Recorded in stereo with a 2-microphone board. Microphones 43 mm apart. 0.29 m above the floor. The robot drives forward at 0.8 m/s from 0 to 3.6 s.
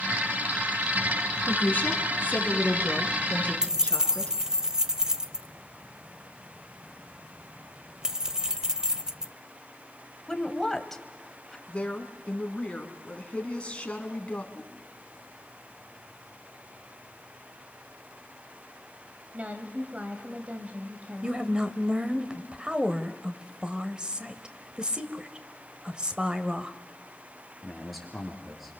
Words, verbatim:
"Lucretia," said the little girl, pointing to the chocolate. "Wouldn't what?" "There, in the rear, where the hideous, shadowy gauntlet." None who fly from a dungeon can... You have not learned the power of far sight, the secret of Spy Rock. Man is commonplace.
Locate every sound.
1.5 s a woman speaking: 50° left (ahead or behind), 2.5 m; by 4.3 s 30° left (ahead or behind), 3.5 m
3.6 s keys jangling: 15° right (ahead or behind), 0.6 m
10.3 s a woman speaking: 10° left (ahead or behind), 1.7 m
11.7 s a woman speaking: 30° left (ahead or behind), 2.5 m
14.5 s a whoosh: 30° right (ahead or behind), 9.5 m
19.3 s a woman speaking: 40° right (ahead or behind), 1.8 m
21.2 s a woman speaking: 20° right (ahead or behind), 1.2 m
27.6 s a man speaking: centre (ahead or behind), 5 m